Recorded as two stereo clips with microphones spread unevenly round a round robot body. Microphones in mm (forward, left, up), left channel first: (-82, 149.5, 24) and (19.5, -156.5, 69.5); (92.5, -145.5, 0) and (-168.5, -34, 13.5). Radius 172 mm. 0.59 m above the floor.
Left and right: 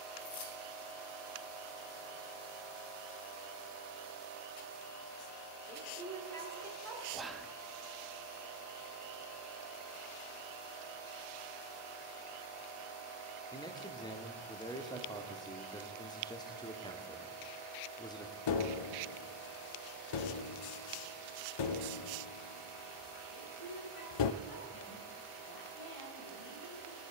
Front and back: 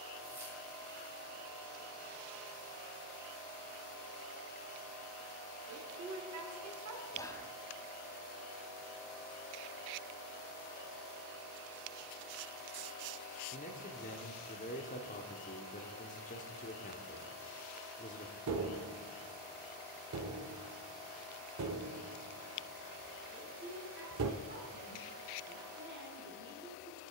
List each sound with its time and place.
0.2 s keys jangling: 75° left, 2 m
5.7 s a woman speaking: 170° right, 3 m
7.1 s whispering: 35° left, 0.9 m
13.5 s a man speaking: 40° left, 1.0 m
18.5 s tapping: 105° left, 0.5 m
23.3 s a woman speaking: 95° left, 3.5 m